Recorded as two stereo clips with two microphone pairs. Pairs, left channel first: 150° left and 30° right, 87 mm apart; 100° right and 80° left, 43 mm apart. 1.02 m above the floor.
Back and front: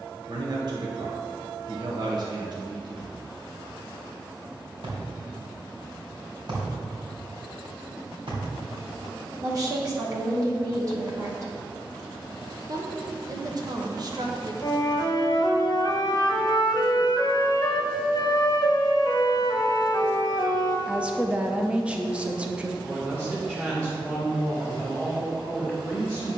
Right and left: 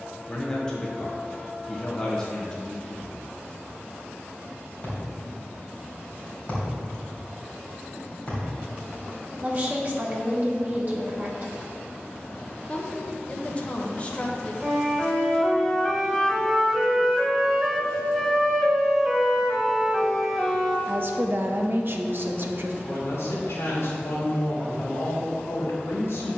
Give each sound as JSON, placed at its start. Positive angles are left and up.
{"t": 0.3, "sound": "a man speaking", "azimuth_deg": -30, "distance_m": 1.0}
{"t": 3.0, "sound": "a thud", "azimuth_deg": -45, "distance_m": 3.0}
{"t": 9.4, "sound": "a woman speaking", "azimuth_deg": 20, "distance_m": 1.7}
{"t": 12.7, "sound": "a woman speaking", "azimuth_deg": -50, "distance_m": 1.1}
{"t": 14.6, "sound": "a flute", "azimuth_deg": 175, "distance_m": 1.2}
{"t": 20.9, "sound": "a woman speaking", "azimuth_deg": 50, "distance_m": 0.8}
{"t": 22.8, "sound": "a man speaking", "azimuth_deg": -100, "distance_m": 2.0}